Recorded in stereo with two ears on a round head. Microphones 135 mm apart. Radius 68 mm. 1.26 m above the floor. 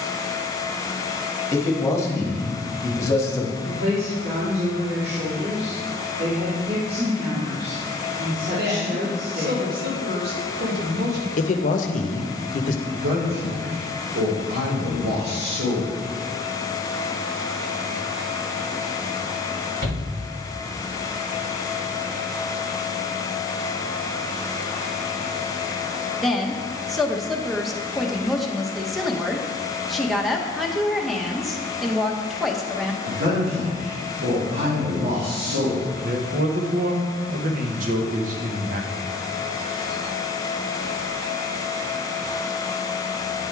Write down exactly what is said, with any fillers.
If it was he, he possesses a... Placed guns over their shoulders, they had fixed encounters. Then, so it's the first and most... If it was he, he possesses... Dreadful, for I'm the lost soul. Then, Silver Slippers pointing motionlessly ceilingward, she got up onto her hands and walked twice around. Dreadful, for I'm the lost soul. Therefore the form of an angel is in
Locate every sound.
1.5 s a man speaking: 20° left (ahead or behind), 1.3 m
3.6 s a woman speaking: 75° right (ahead or behind), 2.5 m
8.6 s a woman speaking: 80° right, 1.9 m
11.4 s a man speaking: 55° left (ahead or behind), 0.7 m
12.9 s a man speaking: 75° right (ahead or behind), 3 m
19.8 s a shout: 80° right, 3 m
26.2 s a woman speaking: centre (ahead or behind), 0.9 m
33.0 s a man speaking: 70° right (ahead or behind), 3 m
36.0 s a man speaking: 60° right (ahead or behind), 0.9 m